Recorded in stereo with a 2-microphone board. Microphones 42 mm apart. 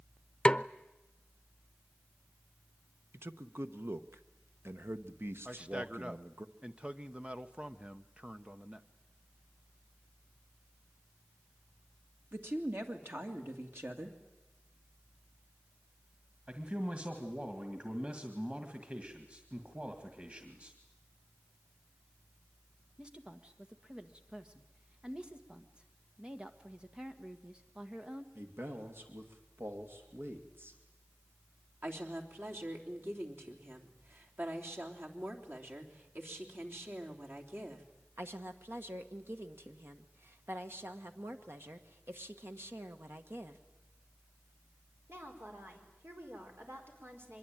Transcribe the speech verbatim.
He took a good look and heard the beasts I staggered up, on the gr- and tugging the metal from him, turned on the net. The two never tired of each other. I can feel myself wallowing into a mess of modifications and qualifications. Mister Bunce was a privileged person, and Missus Bunce made up for his apparent rudeness by her own... a balance with false weights. I shall have pleasure in giving to him, but I shall have more pleasure if she can share what I give. I shall have pleasure in giving to him, but I shall have more pleasure if she can share what I give. Now, thought I, here we are, about to climb Snake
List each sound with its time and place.
0.5 s a snare drum: 20° left (ahead or behind), 0.5 m
3.1 s a man speaking: 80° right, 1.0 m
5.5 s a man speaking: 25° right (ahead or behind), 1.0 m
12.3 s a woman speaking: 75° right (ahead or behind), 2.5 m
16.5 s a man speaking: 35° right (ahead or behind), 2.0 m
23.0 s a woman speaking: 20° right (ahead or behind), 1.7 m
28.4 s a man speaking: 70° right (ahead or behind), 2.5 m
31.8 s a woman speaking: 70° right (ahead or behind), 3.5 m
38.2 s a woman speaking: 75° right (ahead or behind), 1.6 m
45.1 s a woman speaking: 70° right (ahead or behind), 4.5 m